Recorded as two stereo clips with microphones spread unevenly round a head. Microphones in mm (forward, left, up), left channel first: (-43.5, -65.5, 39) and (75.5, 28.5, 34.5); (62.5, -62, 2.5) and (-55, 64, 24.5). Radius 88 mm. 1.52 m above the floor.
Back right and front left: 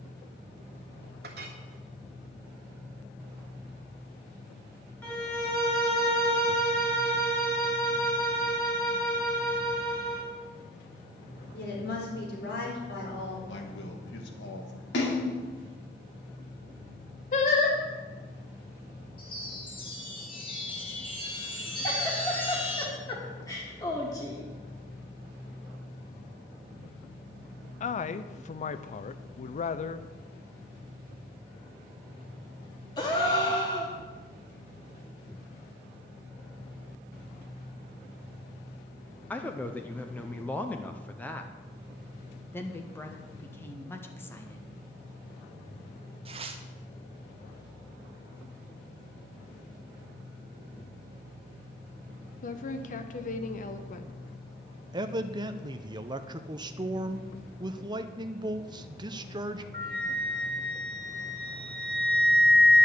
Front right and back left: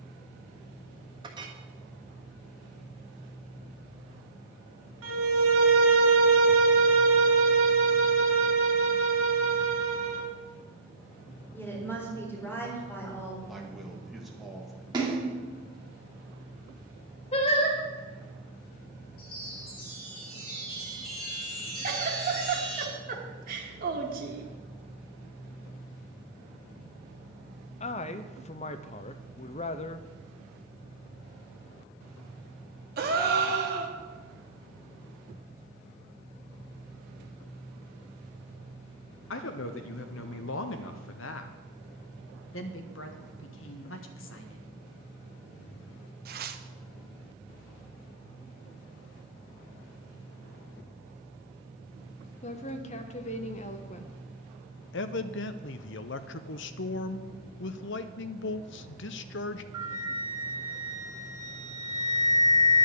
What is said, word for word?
Yet it must be derived by all. My will is all. Oh, gee. I, for my part, would rather... I don't know that you have known me long enough for that. Then Big Brother became much excited. Never captivating eloquent. Evidently the electrical storm with lightning bolts discharged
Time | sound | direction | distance
1.2 | a clink | 70° left | 1.4 m
5.0 | a violin | 140° left | 2.5 m
11.5 | a woman speaking | 130° right | 4.5 m
13.5 | a man speaking | 140° right | 1.8 m
14.9 | a splash | 165° right | 2 m
17.3 | singing | 105° right | 2 m
19.2 | a chime | 85° right | 4.5 m
21.8 | a giggle | 150° left | 1.6 m
27.8 | a man speaking | 100° right | 0.7 m
33.0 | a gasp | 155° left | 1.5 m
39.3 | a man speaking | 60° right | 0.7 m
42.5 | a woman speaking | 65° right | 1.1 m
46.2 | tearing paper | 95° left | 0.8 m
52.4 | a woman speaking | 105° right | 1.1 m
54.9 | a man speaking | 25° right | 0.6 m
59.7 | a flute | 70° left | 1.7 m